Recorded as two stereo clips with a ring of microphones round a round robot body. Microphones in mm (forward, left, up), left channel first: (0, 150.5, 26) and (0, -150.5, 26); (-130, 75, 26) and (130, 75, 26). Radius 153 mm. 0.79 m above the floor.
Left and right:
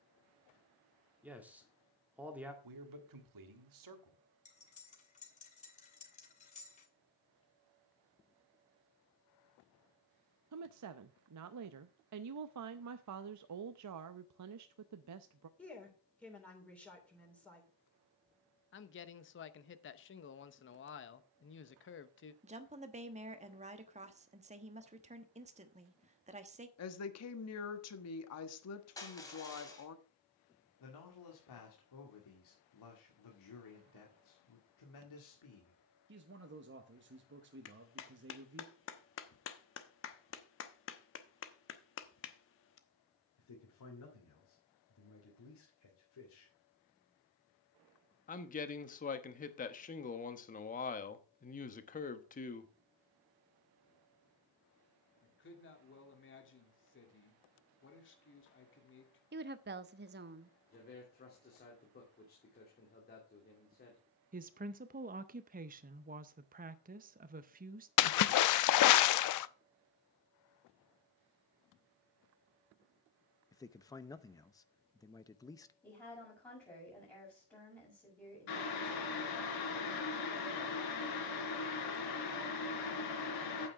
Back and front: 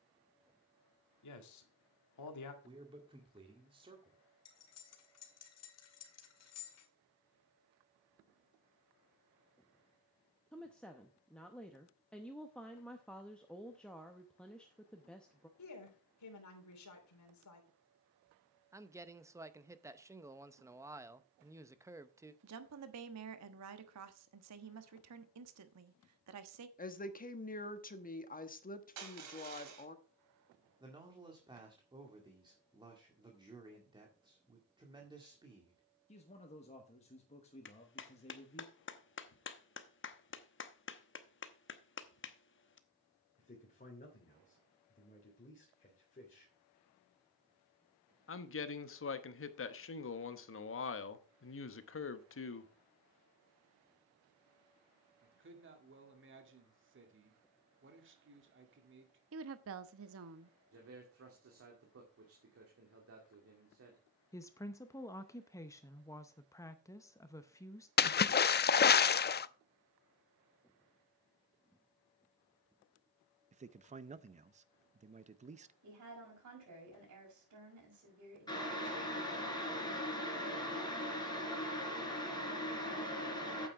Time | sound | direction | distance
1.2 | a man speaking | 175° right | 1.8 m
2.6 | a man speaking | 75° right | 1.7 m
4.5 | cutlery clinking | 155° left | 2 m
10.5 | a woman speaking | 95° right | 0.6 m
15.6 | a woman speaking | 175° left | 3 m
18.7 | a man speaking | 75° left | 0.8 m
22.4 | a woman speaking | 25° right | 1.1 m
26.8 | a woman speaking | 125° left | 1.3 m
29.0 | crushing | 10° left | 2.5 m
30.8 | a man speaking | 75° left | 2 m
36.1 | a man speaking | 125° right | 1.0 m
37.6 | a clap | 135° left | 1.0 m
43.4 | a man speaking | 120° left | 2.5 m
48.3 | a man speaking | 150° left | 1.1 m
55.2 | a man speaking | 40° left | 2.5 m
59.3 | a woman speaking | 35° right | 0.8 m
60.7 | a man speaking | 30° left | 2.5 m
64.3 | a woman speaking | 115° right | 0.6 m
68.0 | a splash | 125° left | 0.6 m
73.5 | a man speaking | 25° left | 0.6 m
75.8 | a woman speaking | 10° left | 6 m
78.5 | boiling | 105° left | 3.5 m